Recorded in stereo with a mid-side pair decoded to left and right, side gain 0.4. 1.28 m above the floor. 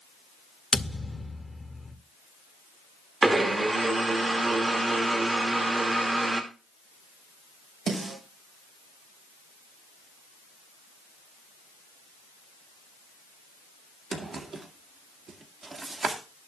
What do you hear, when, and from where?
0.7 s a thud: 10° left, 1.9 m
3.2 s a blender: 30° right, 2 m
7.9 s a snare drum: 60° right, 7.5 m
14.1 s a drawer: 55° right, 1.9 m